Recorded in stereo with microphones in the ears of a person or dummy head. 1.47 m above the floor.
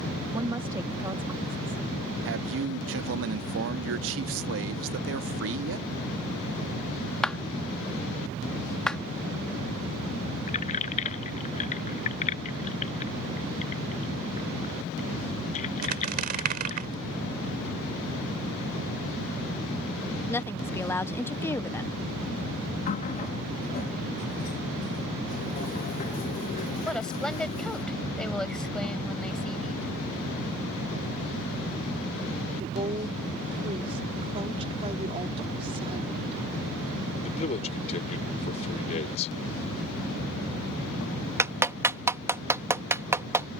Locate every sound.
0.3 s a woman speaking: 25° right (ahead or behind)
2.2 s a man speaking: 70° right (ahead or behind)
7.2 s a clap: centre (ahead or behind)
10.5 s keys jangling: 45° left (ahead or behind)
15.8 s a squeak: 55° right (ahead or behind)
20.3 s a woman speaking: 5° left (ahead or behind)
22.9 s a running tap: 35° left (ahead or behind)
26.9 s a woman speaking: centre (ahead or behind)
32.6 s a woman speaking: 25° right (ahead or behind)
37.2 s a man speaking: 40° left (ahead or behind)
41.4 s a clap: 20° right (ahead or behind)